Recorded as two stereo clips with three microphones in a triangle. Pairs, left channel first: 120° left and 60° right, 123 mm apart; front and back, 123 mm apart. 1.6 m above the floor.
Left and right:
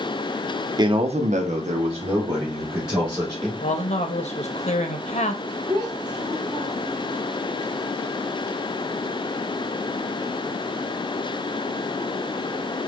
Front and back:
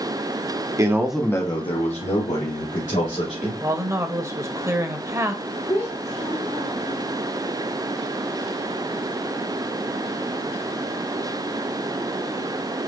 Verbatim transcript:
In all the meadow there was nobody who could tell such... While the Nautilus was clearing a path...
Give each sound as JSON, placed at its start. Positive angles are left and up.
{"t": 0.8, "sound": "a man speaking", "azimuth_deg": -120, "distance_m": 0.9}
{"t": 3.6, "sound": "a man speaking", "azimuth_deg": 115, "distance_m": 0.9}
{"t": 5.7, "sound": "a child speaking", "azimuth_deg": -15, "distance_m": 2.0}